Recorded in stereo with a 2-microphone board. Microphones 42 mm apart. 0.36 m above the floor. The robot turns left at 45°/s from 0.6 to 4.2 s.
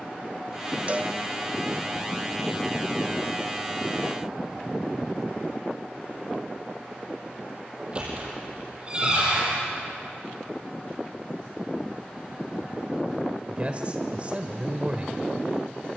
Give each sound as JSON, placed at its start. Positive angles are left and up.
{"t": 0.9, "sound": "a cowbell", "side_deg": -35, "distance_m": 0.9}
{"t": 7.8, "sound": "a squeak", "side_deg": -25, "distance_m": 7.5}
{"t": 13.5, "sound": "a man speaking", "side_deg": -35, "distance_m": 1.5}